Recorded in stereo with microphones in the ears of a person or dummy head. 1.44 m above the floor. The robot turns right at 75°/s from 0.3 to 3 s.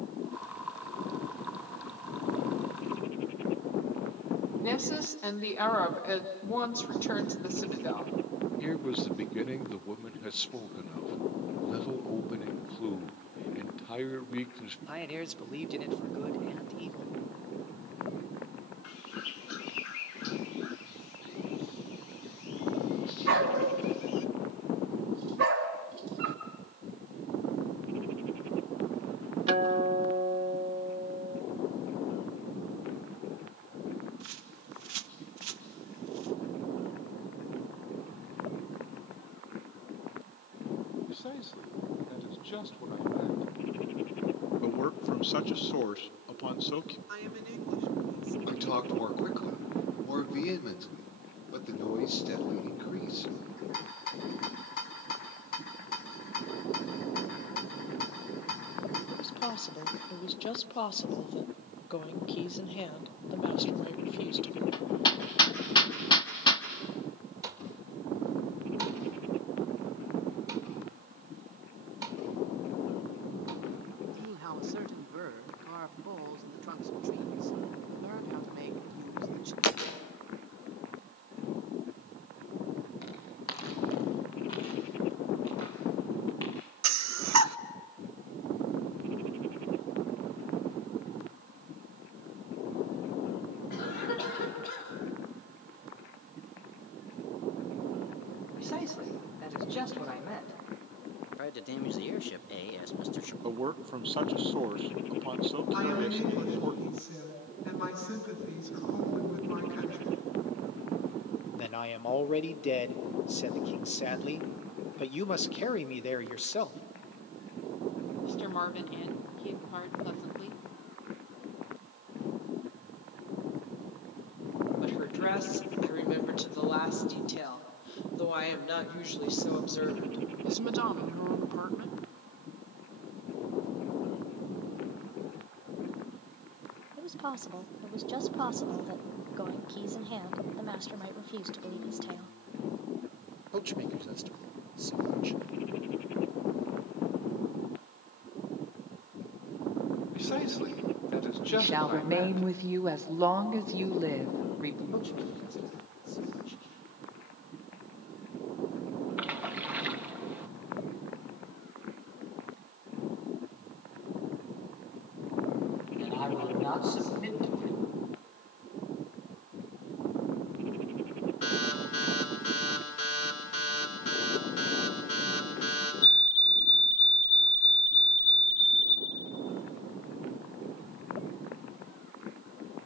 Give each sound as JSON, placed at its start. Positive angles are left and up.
{"t": 4.6, "sound": "a woman speaking", "side_deg": 10, "distance_m": 1.8}
{"t": 8.6, "sound": "a man speaking", "side_deg": 10, "distance_m": 0.9}
{"t": 14.9, "sound": "a man speaking", "side_deg": -5, "distance_m": 0.6}
{"t": 18.8, "sound": "a bird", "side_deg": 75, "distance_m": 1.0}
{"t": 23.3, "sound": "a dog barking", "side_deg": -45, "distance_m": 1.1}
{"t": 29.5, "sound": "a guitar", "side_deg": -30, "distance_m": 1.6}
{"t": 34.2, "sound": "a bird", "side_deg": -60, "distance_m": 1.1}
{"t": 41.1, "sound": "a man speaking", "side_deg": 30, "distance_m": 0.7}
{"t": 44.6, "sound": "a man speaking", "side_deg": 65, "distance_m": 0.8}
{"t": 47.1, "sound": "a woman speaking", "side_deg": -65, "distance_m": 1.6}
{"t": 48.5, "sound": "a man speaking", "side_deg": 55, "distance_m": 2.0}
{"t": 53.6, "sound": "a rattle", "side_deg": 45, "distance_m": 4.0}
{"t": 59.1, "sound": "a woman speaking", "side_deg": 30, "distance_m": 1.0}
{"t": 64.7, "sound": "hammering", "side_deg": 20, "distance_m": 1.3}
{"t": 67.4, "sound": "an alarm clock", "side_deg": -15, "distance_m": 1.7}
{"t": 74.1, "sound": "a man speaking", "side_deg": -55, "distance_m": 0.8}
{"t": 79.6, "sound": "breaking glass", "side_deg": 45, "distance_m": 2.5}
{"t": 83.0, "sound": "footsteps", "side_deg": 35, "distance_m": 3.0}
{"t": 86.8, "sound": "breathing", "side_deg": -75, "distance_m": 0.6}
{"t": 93.7, "sound": "a cough", "side_deg": 55, "distance_m": 4.0}
{"t": 98.6, "sound": "a man speaking", "side_deg": 5, "distance_m": 2.5}
{"t": 101.4, "sound": "a man speaking", "side_deg": 50, "distance_m": 0.7}
{"t": 103.4, "sound": "a man speaking", "side_deg": -25, "distance_m": 0.6}
{"t": 105.7, "sound": "a woman speaking", "side_deg": 65, "distance_m": 8.0}
{"t": 111.6, "sound": "a man speaking", "side_deg": 25, "distance_m": 0.8}
{"t": 118.2, "sound": "a woman speaking", "side_deg": 30, "distance_m": 1.0}
{"t": 124.8, "sound": "a woman speaking", "side_deg": 60, "distance_m": 2.5}
{"t": 130.4, "sound": "a woman speaking", "side_deg": -80, "distance_m": 1.0}
{"t": 137.0, "sound": "a woman speaking", "side_deg": -25, "distance_m": 0.5}
{"t": 141.6, "sound": "a piano", "side_deg": 40, "distance_m": 6.5}
{"t": 143.5, "sound": "a man speaking", "side_deg": -45, "distance_m": 0.8}
{"t": 150.1, "sound": "a man speaking", "side_deg": 40, "distance_m": 2.0}
{"t": 151.5, "sound": "a woman speaking", "side_deg": -10, "distance_m": 1.3}
{"t": 154.9, "sound": "a man speaking", "side_deg": 50, "distance_m": 2.0}
{"t": 159.2, "sound": "a splash", "side_deg": -5, "distance_m": 1.3}
{"t": 166.0, "sound": "a man speaking", "side_deg": 10, "distance_m": 9.5}
{"t": 171.4, "sound": "an alarm", "side_deg": 35, "distance_m": 6.5}
{"t": 176.0, "sound": "a fire alarm", "side_deg": 35, "distance_m": 3.0}